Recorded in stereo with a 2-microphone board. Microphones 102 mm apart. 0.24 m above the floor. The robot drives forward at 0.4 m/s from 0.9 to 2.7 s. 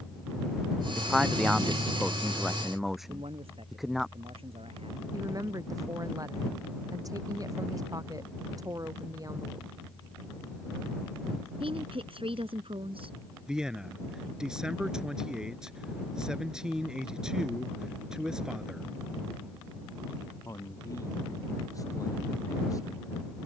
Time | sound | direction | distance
1.0 | a man speaking | 5° right (ahead or behind) | ?
3.1 | a man speaking | 65° right (ahead or behind) | ?
5.1 | a woman speaking | 35° right (ahead or behind) | ?
11.6 | a woman speaking | 65° right (ahead or behind) | ?
13.5 | a man speaking | 5° right (ahead or behind) | ?
20.4 | a man speaking | 35° left (ahead or behind) | ?